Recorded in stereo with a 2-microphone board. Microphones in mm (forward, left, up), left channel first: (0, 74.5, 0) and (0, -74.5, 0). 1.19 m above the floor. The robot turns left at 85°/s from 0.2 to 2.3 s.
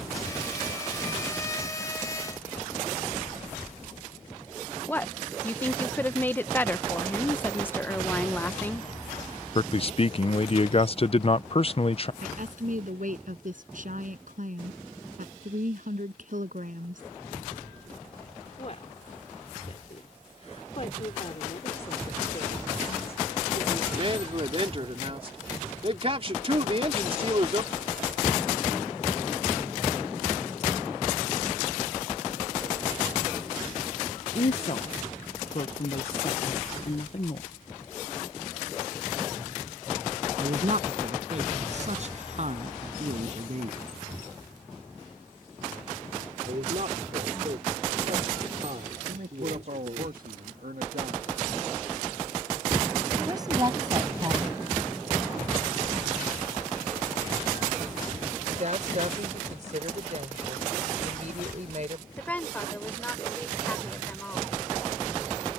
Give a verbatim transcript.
What? You think you could have made it better for him? Said Mister Irwine, laughing. Strictly speaking, Lady Augusta did not personally try. I estimated the weight of this giant clam at three hundred kilograms. What? Quite a management entered announced they'd captured two of the engine stealers up. Insult. Spoke from those seconds and nothing more. I was not going to take such time dealing with danger. I was not going to take such time to put up our horses and earn a job. Where's the left side, Patty? Without stopping to consider the danger, he immediately made up. The grandfather was not the least happy of them all.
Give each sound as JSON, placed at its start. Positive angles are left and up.
{"t": 4.9, "sound": "a woman speaking", "side_deg": 15}
{"t": 9.6, "sound": "a man speaking", "side_deg": 40}
{"t": 12.2, "sound": "a woman speaking", "side_deg": -65}
{"t": 18.6, "sound": "a woman speaking", "side_deg": 45}
{"t": 23.9, "sound": "a man speaking", "side_deg": -40}
{"t": 34.4, "sound": "a woman speaking", "side_deg": 45}
{"t": 40.4, "sound": "a man speaking", "side_deg": -50}
{"t": 46.4, "sound": "a man speaking", "side_deg": -55}
{"t": 49.1, "sound": "a man speaking", "side_deg": -70}
{"t": 53.3, "sound": "a woman speaking", "side_deg": -25}
{"t": 58.5, "sound": "a woman speaking", "side_deg": -55}
{"t": 62.2, "sound": "a woman speaking", "side_deg": 10}